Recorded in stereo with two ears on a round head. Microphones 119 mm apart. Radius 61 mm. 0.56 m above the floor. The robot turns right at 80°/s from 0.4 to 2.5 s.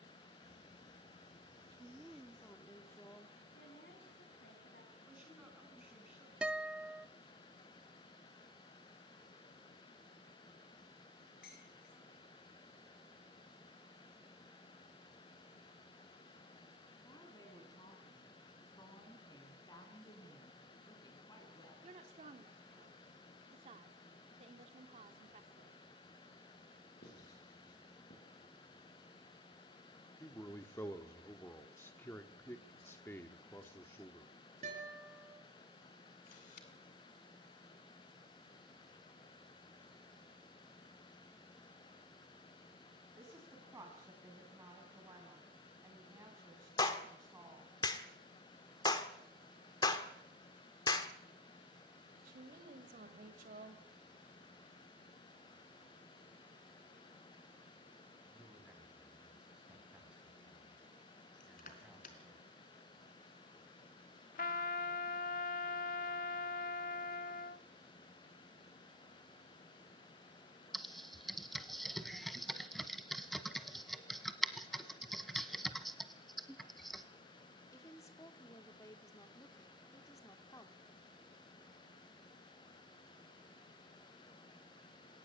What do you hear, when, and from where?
1.7 s a woman speaking: 40° right, 1.4 m; by 3.3 s 25° left, 1.4 m
3.5 s a woman speaking: 80° left, 5 m
5.1 s a woman speaking: 10° right (ahead or behind), 6.5 m
6.4 s a guitar: 5° right (ahead or behind), 0.7 m
11.4 s dishes clattering: 75° left (ahead or behind), 6.5 m
17.0 s a woman speaking: 30° left (ahead or behind), 5 m
21.8 s a woman speaking: 50° right (ahead or behind), 1.3 m
27.0 s writing: 70° left (ahead or behind), 9.5 m
30.2 s a man speaking: 20° left (ahead or behind), 1.4 m
34.6 s a guitar: 50° right (ahead or behind), 5.5 m
36.3 s a camera shutter: 65° left (ahead or behind), 2.5 m
43.1 s a woman speaking: 20° right (ahead or behind), 4 m
46.8 s a clap: 30° left (ahead or behind), 1.4 m
52.2 s a woman speaking: 65° right (ahead or behind), 2.5 m
58.3 s a man speaking: 10° right (ahead or behind), 5.5 m
61.4 s crushing: 60° left (ahead or behind), 3.5 m
64.4 s a trumpet: 65° left (ahead or behind), 0.6 m
70.7 s typing on a keyboard: centre (ahead or behind), 1.3 m
77.7 s a woman speaking: 20° left (ahead or behind), 1.5 m